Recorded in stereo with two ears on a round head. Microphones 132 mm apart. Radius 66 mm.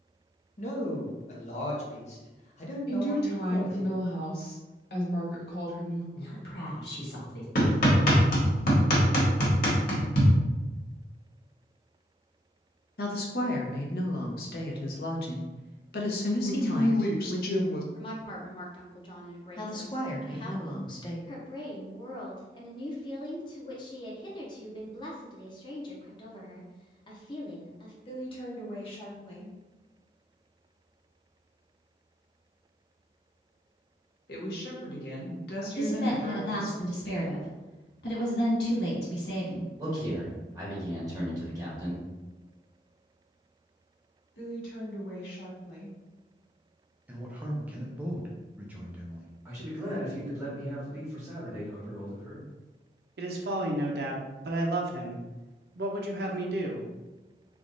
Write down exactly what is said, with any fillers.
No, a large beast. I don't know what to call Intertwined it. mill house, as Margaret called her new Now try, she softly. Now the squire need no longer stay at his lodging, but as soon as With he three might, leaps, with Jim was. For my part, remarked Uncle John in a great now the squire need no longer stay. Her brain whirled, and a new feeling to which she had hitherto been blessedly a stranger crept over her. A feeling of. Billy turned away sharply. It was Shepherd again. Does your This bet had at last been despaired of, but it was then too late to be saving. Look here, I began, turning to the captain. Billy turned away sharply. And what harm can it bode? Rejoined Emily. I should be glad if you could let me have leave for Saturday, Doctor Oldacre. It is folly, no doubt, but I love him. What would you have me do?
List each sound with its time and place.
0.6 s a man speaking: 50° left (ahead or behind), 1.0 m
2.9 s a woman speaking: 75° left (ahead or behind), 1.6 m
6.1 s a woman speaking: 80° left, 1.8 m
7.5 s hammering: 65° left (ahead or behind), 1.4 m
13.0 s a woman speaking: 70° left (ahead or behind), 0.9 m
16.4 s a woman speaking: 70° left (ahead or behind), 0.7 m
17.9 s a woman speaking: 35° left (ahead or behind), 0.8 m
19.6 s a woman speaking: 30° left (ahead or behind), 0.9 m
21.3 s a woman speaking: 30° left (ahead or behind), 0.8 m
28.1 s a woman speaking: 35° left (ahead or behind), 1.5 m
34.3 s a woman speaking: 70° left (ahead or behind), 1.3 m
35.8 s a woman speaking: 80° left, 2.0 m
39.8 s a man speaking: 25° right (ahead or behind), 1.7 m
44.4 s a woman speaking: 75° left (ahead or behind), 1.7 m
47.1 s a man speaking: 10° right (ahead or behind), 0.7 m
49.5 s a man speaking: 20° right (ahead or behind), 1.7 m
53.2 s a man speaking: 75° right (ahead or behind), 0.6 m